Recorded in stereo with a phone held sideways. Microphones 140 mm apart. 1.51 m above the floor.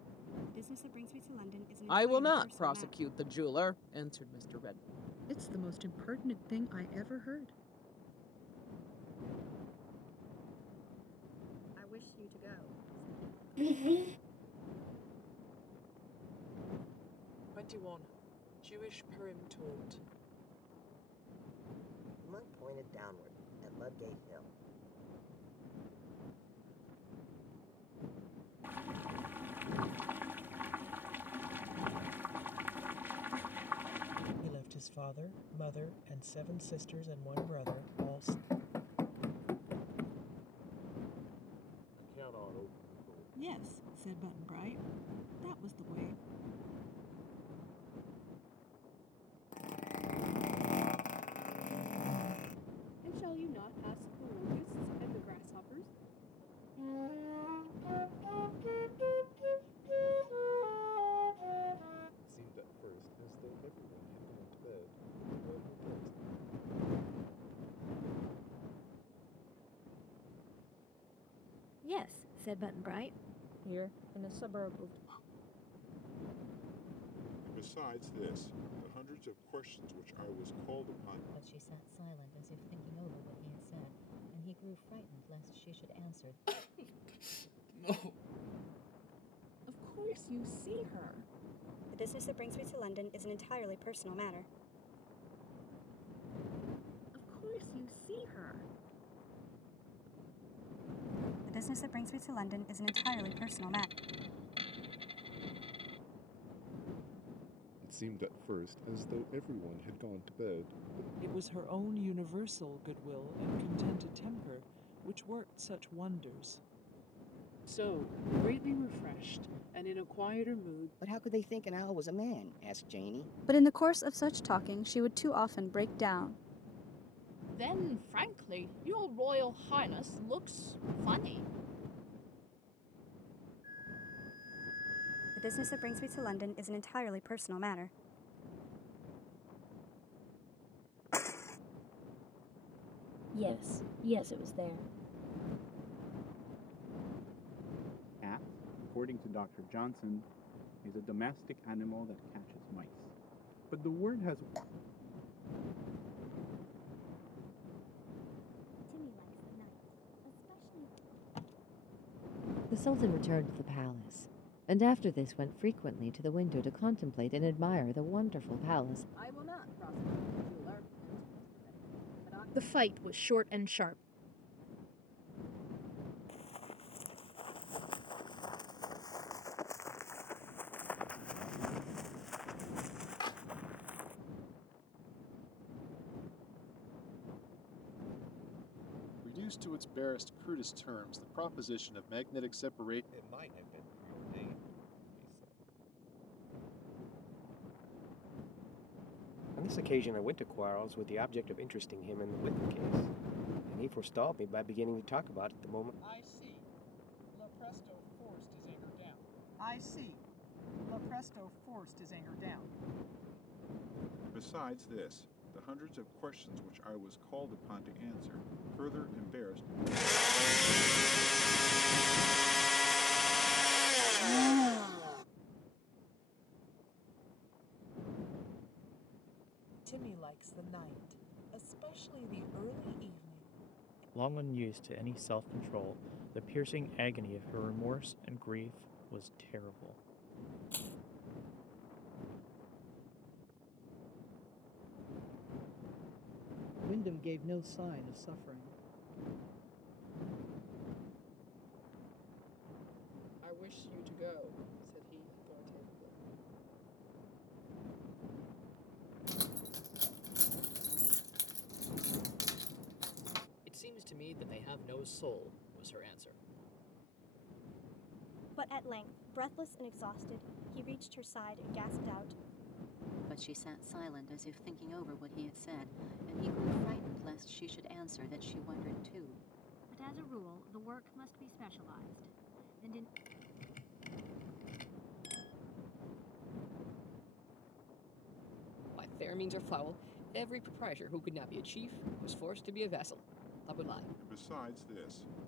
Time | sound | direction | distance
0.5 | a woman speaking | 55° right (ahead or behind) | ?
1.9 | a woman speaking | 30° left (ahead or behind) | ?
5.3 | a woman speaking | centre (ahead or behind) | ?
11.8 | a woman speaking | 15° left (ahead or behind) | ?
13.6 | a child speaking | 60° right (ahead or behind) | ?
17.6 | a woman speaking | 5° right (ahead or behind) | ?
22.2 | a man speaking | 20° right (ahead or behind) | ?
28.6 | boiling | 15° right (ahead or behind) | ?
34.4 | a woman speaking | 60° left (ahead or behind) | ?
37.4 | running footsteps | 25° left (ahead or behind) | ?
42.0 | a man speaking | 45° left (ahead or behind) | ?
43.4 | a woman speaking | 50° right (ahead or behind) | ?
49.5 | a zipper | 65° left (ahead or behind) | ?
53.0 | a woman speaking | 70° left (ahead or behind) | ?
56.8 | a flute | 50° right (ahead or behind) | ?
62.2 | a man speaking | 70° left (ahead or behind) | ?
71.8 | a woman speaking | 10° right (ahead or behind) | ?
73.7 | a woman speaking | 35° right (ahead or behind) | ?
75.1 | breathing | 40° left (ahead or behind) | ?
77.4 | a man speaking | 85° left | ?
81.3 | a woman speaking | 55° left (ahead or behind) | ?
86.5 | crying | 85° left | ?
89.7 | a woman speaking | 80° right | ?
91.9 | a woman speaking | 50° left (ahead or behind) | ?
97.1 | a woman speaking | 10° left (ahead or behind) | ?
101.5 | a woman speaking | 20° left (ahead or behind) | ?
102.9 | a dropped coin | 40° right (ahead or behind) | ?
107.8 | a man speaking | 70° right (ahead or behind) | ?
111.2 | a woman speaking | 50° right (ahead or behind) | ?
117.7 | a woman speaking | 90° left | ?
121.0 | a man speaking | 55° left (ahead or behind) | ?
123.5 | a woman speaking | 25° left (ahead or behind) | ?
127.5 | a woman speaking | 60° right (ahead or behind) | ?
133.6 | a flute | 80° left | ?
135.4 | a woman speaking | 15° left (ahead or behind) | ?
141.1 | breaking glass | 20° left (ahead or behind) | ?
143.3 | a woman speaking | 50° right (ahead or behind) | ?
148.2 | a man speaking | 90° left | ?
154.6 | dripping | centre (ahead or behind) | ?
158.9 | a woman speaking | 80° left | ?
161.0 | tape being pulled | 50° left (ahead or behind) | ?
162.7 | a woman speaking | 60° left (ahead or behind) | ?
169.2 | a woman speaking | 20° left (ahead or behind) | ?
172.6 | a woman speaking | 75° right (ahead or behind) | ?
176.3 | running footsteps | 45° left (ahead or behind) | ?
183.2 | a clap | 35° left (ahead or behind) | ?
189.2 | a man speaking | 40° left (ahead or behind) | ?
193.1 | a man speaking | 60° right (ahead or behind) | ?
199.6 | a man speaking | 60° left (ahead or behind) | ?
206.0 | a woman speaking | 45° left (ahead or behind) | ?
209.6 | a woman speaking | 20° right (ahead or behind) | ?
214.2 | a man speaking | 5° right (ahead or behind) | ?
219.9 | a blender | centre (ahead or behind) | ?
224.0 | a blender | 30° right (ahead or behind) | ?
229.9 | a woman speaking | 45° left (ahead or behind) | ?
234.2 | a man speaking | 65° left (ahead or behind) | ?
240.7 | crushing | 15° left (ahead or behind) | ?
246.9 | a man speaking | 60° right (ahead or behind) | ?
253.4 | a woman speaking | 60° right (ahead or behind) | ?
259.3 | keys jangling | 25° right (ahead or behind) | ?
263.7 | a man speaking | 70° left (ahead or behind) | ?
268.6 | a woman speaking | 45° left (ahead or behind) | ?
273.3 | a woman speaking | 5° left (ahead or behind) | ?
279.9 | a woman speaking | 10° right (ahead or behind) | ?
283.2 | typing on a keyboard | 75° left (ahead or behind) | ?
285.2 | a clink | 65° left (ahead or behind) | ?
289.0 | a man speaking | 50° left (ahead or behind) | ?
294.2 | a man speaking | 5° left (ahead or behind) | ?